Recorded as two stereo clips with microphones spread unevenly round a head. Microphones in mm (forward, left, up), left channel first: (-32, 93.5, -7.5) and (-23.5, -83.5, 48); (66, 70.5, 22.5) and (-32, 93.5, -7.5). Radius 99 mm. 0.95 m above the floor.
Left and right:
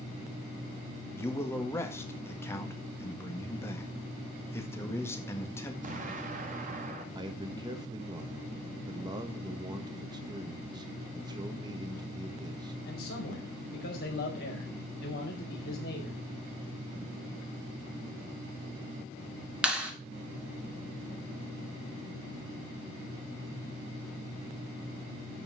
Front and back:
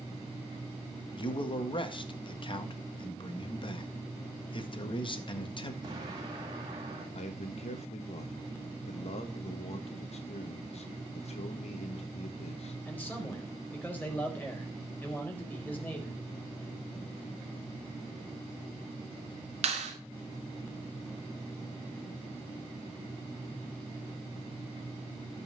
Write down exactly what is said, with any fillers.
You will arrest the Count and bring him back, if there is an attempt at it. I have been carefully guarded, but love and the want of experience have thrown me into the abyss. And some went, because they loved Aaron. They wanted to be his neighbor.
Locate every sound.
1.2 s a man speaking: 30° left, 1.6 m
5.8 s an explosion: 140° right, 2 m
7.2 s a man speaking: 10° right, 1.4 m
12.8 s a man speaking: 60° left, 4.5 m
19.6 s a clap: 175° right, 2 m